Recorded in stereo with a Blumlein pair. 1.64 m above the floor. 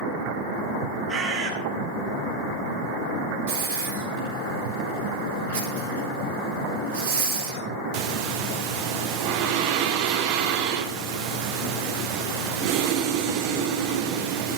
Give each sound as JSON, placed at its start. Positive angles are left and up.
{"t": 1.1, "sound": "a bird", "azimuth_deg": -25, "distance_m": 7.5}
{"t": 3.5, "sound": "a hiss", "azimuth_deg": -55, "distance_m": 8.5}
{"t": 7.9, "sound": "breathing", "azimuth_deg": -45, "distance_m": 1.6}